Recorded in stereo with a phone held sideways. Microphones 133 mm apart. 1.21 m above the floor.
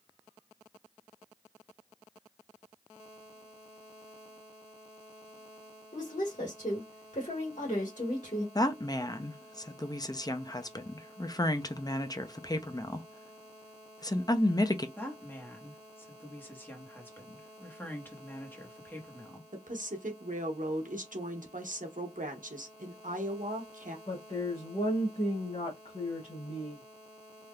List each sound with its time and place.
5.9 s a woman speaking: 65° left (ahead or behind), 1.8 m
8.6 s a woman speaking: 30° left (ahead or behind), 0.5 m
15.0 s a woman speaking: 15° left (ahead or behind), 1.3 m
19.5 s a woman speaking: 85° right, 1.0 m
24.1 s a woman speaking: 50° left (ahead or behind), 0.9 m